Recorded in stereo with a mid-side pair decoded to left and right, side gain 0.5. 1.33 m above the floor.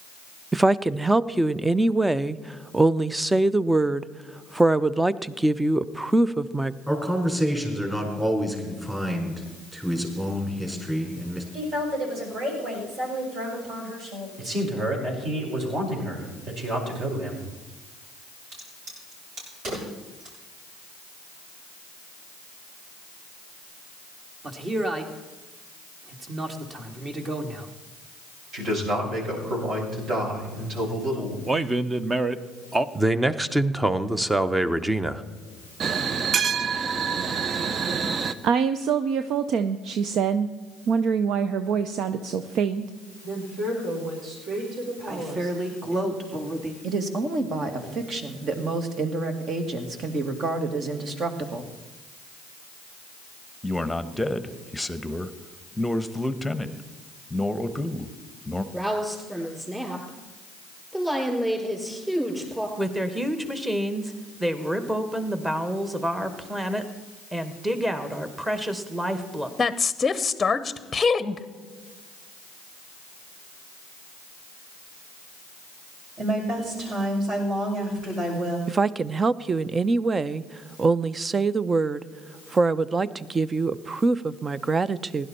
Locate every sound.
0.5 s a woman speaking: 10° right, 0.5 m
6.9 s a man speaking: 15° right, 4.5 m
11.5 s a woman speaking: 65° right, 7.5 m
14.4 s a man speaking: 55° right, 5.5 m
18.5 s a crack: 65° right, 7.5 m
24.4 s a man speaking: 35° right, 2 m
28.5 s a man speaking: 65° right, 6 m
31.5 s a man speaking: 30° right, 0.9 m
33.0 s a man speaking: 15° right, 0.8 m
35.8 s a bell: 40° right, 0.7 m
38.4 s a woman speaking: 65° right, 0.6 m
43.2 s a woman speaking: 60° right, 5 m
45.1 s a woman speaking: 50° right, 3 m
46.8 s a woman speaking: 50° right, 2.0 m
53.6 s a man speaking: 5° left, 1.1 m
58.7 s a woman speaking: 10° right, 5 m
62.8 s a woman speaking: 15° right, 1.7 m
69.6 s a woman speaking: 25° left, 0.7 m
76.2 s a woman speaking: 60° right, 6.5 m
78.7 s a woman speaking: 30° right, 0.5 m